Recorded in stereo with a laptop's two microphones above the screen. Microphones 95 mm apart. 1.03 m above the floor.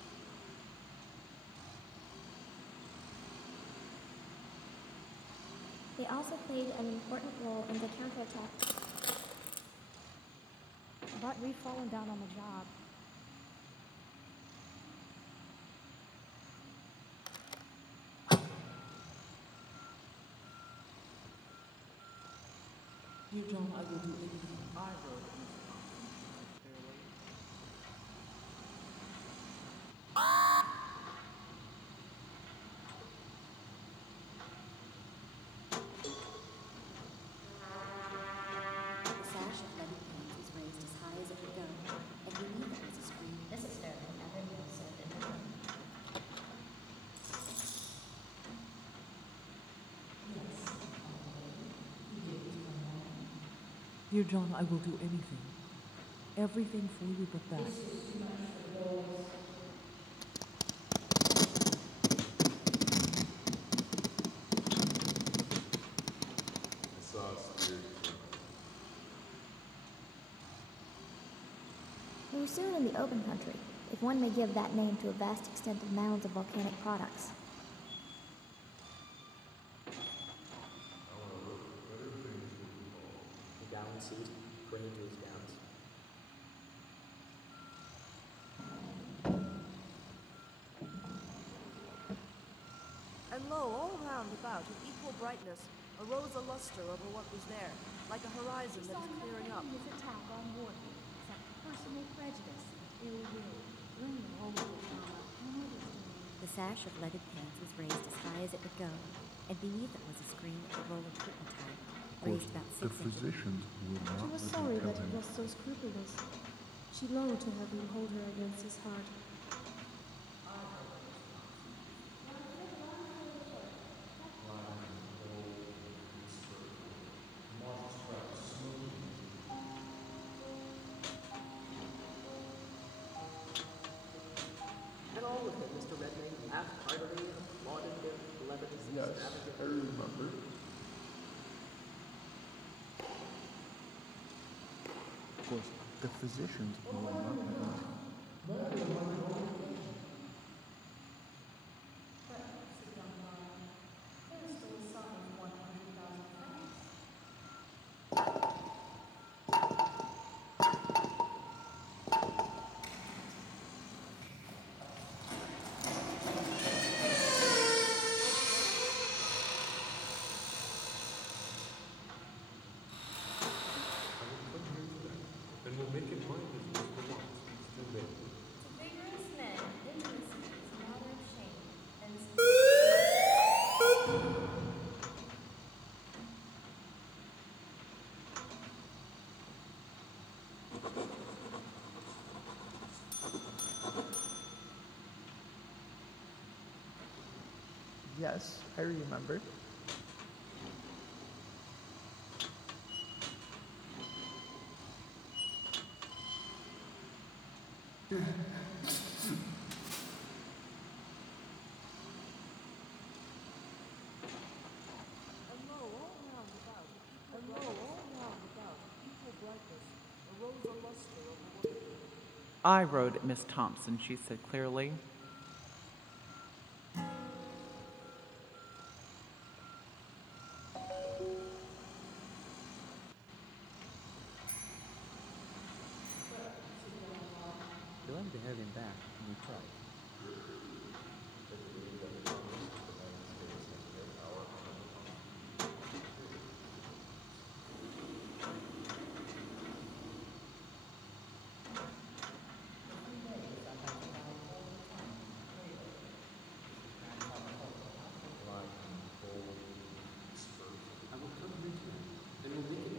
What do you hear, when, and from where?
6.0 s a woman speaking: 55° left (ahead or behind), 1.1 m
8.6 s crushing: 60° left (ahead or behind), 1.0 m
11.2 s a woman speaking: 15° left (ahead or behind), 0.5 m
17.3 s a rattle: 50° left (ahead or behind), 0.5 m
23.3 s a woman speaking: 80° right, 1.7 m
24.8 s a woman speaking: 30° right (ahead or behind), 1.6 m
30.2 s an alarm: 65° right (ahead or behind), 0.7 m
36.0 s a cowbell: 75° left (ahead or behind), 4 m
37.4 s a trumpet: 15° left (ahead or behind), 3.5 m
39.2 s a woman speaking: 45° right (ahead or behind), 2.5 m
43.5 s a woman speaking: 10° left (ahead or behind), 5.5 m
45.8 s a microwave: 60° left (ahead or behind), 0.7 m
47.2 s a rattle: 65° right (ahead or behind), 6.5 m
50.2 s a woman speaking: 50° left (ahead or behind), 6.5 m
54.1 s a woman speaking: 20° left (ahead or behind), 0.5 m
57.5 s a woman speaking: 85° right, 5.5 m
60.2 s tape being pulled: 40° left (ahead or behind), 0.6 m
66.9 s a man speaking: 30° left (ahead or behind), 2.5 m
72.3 s a woman speaking: 35° left (ahead or behind), 0.9 m
77.9 s a squeak: 70° right (ahead or behind), 7 m
81.1 s a man speaking: 35° left (ahead or behind), 4.5 m
83.6 s a man speaking: 65° left (ahead or behind), 2.5 m
88.6 s a sliding door: 10° left (ahead or behind), 0.9 m
93.3 s a woman speaking: centre (ahead or behind), 0.5 m
98.7 s a woman speaking: 35° right (ahead or behind), 1.4 m
104.0 s a woman speaking: 65° right (ahead or behind), 1.8 m
106.4 s a woman speaking: 20° left (ahead or behind), 0.6 m
112.2 s a man speaking: 20° right (ahead or behind), 0.7 m
114.2 s a woman speaking: 45° left (ahead or behind), 1.6 m
120.5 s a woman speaking: 60° right (ahead or behind), 7 m
122.2 s a woman speaking: 50° left (ahead or behind), 3 m
124.4 s a man speaking: 50° right (ahead or behind), 5 m
129.5 s a piano: 65° left (ahead or behind), 1.9 m
135.2 s a woman speaking: 35° right (ahead or behind), 2.5 m
138.8 s a man speaking: 75° left (ahead or behind), 1.6 m
143.0 s chopping: 30° left (ahead or behind), 8 m
145.5 s a man speaking: 40° right (ahead or behind), 0.9 m
146.8 s a man speaking: 80° right, 4 m
152.3 s a woman speaking: 25° right (ahead or behind), 4.5 m
158.1 s knocking: 40° left (ahead or behind), 0.6 m
162.8 s a zipper: 50° left (ahead or behind), 6 m
166.5 s a squeak: 25° left (ahead or behind), 9 m
172.9 s sawing: 75° left (ahead or behind), 6 m
174.2 s a man speaking: 25° right (ahead or behind), 4 m
178.6 s a woman speaking: 25° left (ahead or behind), 4.5 m
182.4 s an alarm: 25° right (ahead or behind), 2.5 m
184.1 s an explosion: 25° right (ahead or behind), 5.5 m
190.7 s writing: 75° left (ahead or behind), 1.1 m
193.1 s a buzzer: 60° left (ahead or behind), 3.5 m
198.1 s a man speaking: 40° left (ahead or behind), 0.7 m
202.9 s a squeak: 75° left (ahead or behind), 2 m
208.1 s crying: 50° left (ahead or behind), 2 m
209.7 s a splash: centre (ahead or behind), 1.6 m
215.5 s a woman speaking: 75° left (ahead or behind), 1.1 m
217.3 s a woman speaking: 70° right (ahead or behind), 1.4 m
220.6 s a pop: 35° right (ahead or behind), 0.8 m
222.6 s a woman speaking: 20° right (ahead or behind), 0.6 m
226.9 s a guitar: 30° right (ahead or behind), 2 m
230.8 s a ringtone: 25° left (ahead or behind), 0.9 m
234.5 s a bicycle bell: 60° left (ahead or behind), 7 m
236.3 s a woman speaking: 65° left (ahead or behind), 5 m
238.1 s a man speaking: 40° right (ahead or behind), 0.6 m
240.1 s breathing: 40° left (ahead or behind), 3.5 m
241.5 s a man speaking: 55° right (ahead or behind), 5 m
247.6 s boiling: 45° right (ahead or behind), 9.5 m
252.9 s a man speaking: 20° right (ahead or behind), 7.5 m
258.4 s a man speaking: 45° left (ahead or behind), 4 m
261.1 s a man speaking: 60° right (ahead or behind), 3 m